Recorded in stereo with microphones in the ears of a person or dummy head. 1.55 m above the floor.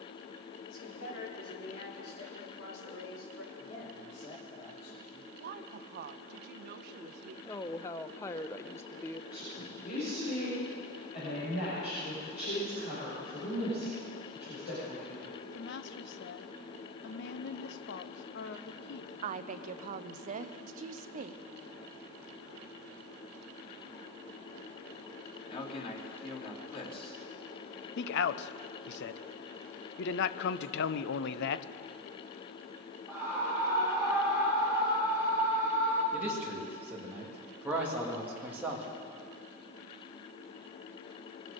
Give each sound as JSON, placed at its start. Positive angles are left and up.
{"t": 0.7, "sound": "a woman speaking", "side_deg": 75, "distance_m": 4.5}
{"t": 3.5, "sound": "a man speaking", "side_deg": 40, "distance_m": 3.0}
{"t": 5.3, "sound": "a woman speaking", "side_deg": -60, "distance_m": 0.8}
{"t": 7.5, "sound": "a woman speaking", "side_deg": 10, "distance_m": 0.8}
{"t": 9.3, "sound": "a woman speaking", "side_deg": 55, "distance_m": 6.5}
{"t": 15.5, "sound": "a woman speaking", "side_deg": 60, "distance_m": 0.9}
{"t": 19.2, "sound": "a woman speaking", "side_deg": -45, "distance_m": 0.7}
{"t": 25.5, "sound": "a man speaking", "side_deg": 35, "distance_m": 3.0}
{"t": 28.0, "sound": "a man speaking", "side_deg": 70, "distance_m": 0.7}
{"t": 33.1, "sound": "a scream", "side_deg": 0, "distance_m": 3.5}
{"t": 36.1, "sound": "a man speaking", "side_deg": -5, "distance_m": 2.5}